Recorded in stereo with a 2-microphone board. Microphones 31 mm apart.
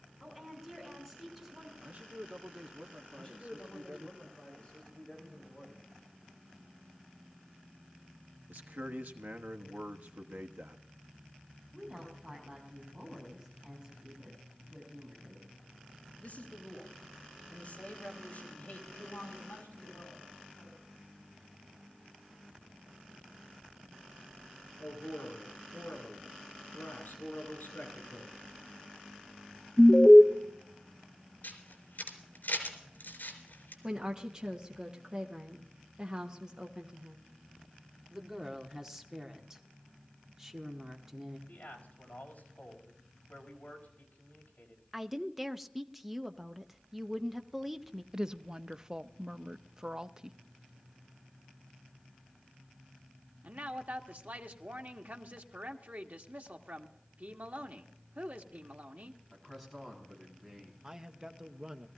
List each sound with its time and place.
0.2 s a woman speaking: 10° right (ahead or behind), 8.5 m
1.8 s a man speaking: 55° right (ahead or behind), 1.3 m
3.1 s a man speaking: 15° left (ahead or behind), 7 m
8.5 s a man speaking: 60° right (ahead or behind), 1.2 m
11.7 s a woman speaking: 30° right (ahead or behind), 9 m
16.2 s a man speaking: 45° left (ahead or behind), 3.5 m
18.9 s a woman speaking: 70° left (ahead or behind), 8 m
24.8 s a man speaking: 75° left (ahead or behind), 7 m
29.8 s an alarm: 20° left (ahead or behind), 0.9 m
31.4 s a camera shutter: 65° left (ahead or behind), 4 m
33.8 s a woman speaking: 25° right (ahead or behind), 1.3 m
38.1 s a woman speaking: 20° right (ahead or behind), 1.6 m
41.5 s a man speaking: 55° left (ahead or behind), 4.5 m
44.9 s a woman speaking: 10° right (ahead or behind), 0.7 m
48.1 s a woman speaking: 20° right (ahead or behind), 0.5 m
53.4 s a man speaking: 55° right (ahead or behind), 1.3 m
59.3 s a man speaking: 5° right (ahead or behind), 5.5 m
60.8 s a man speaking: 20° right (ahead or behind), 0.7 m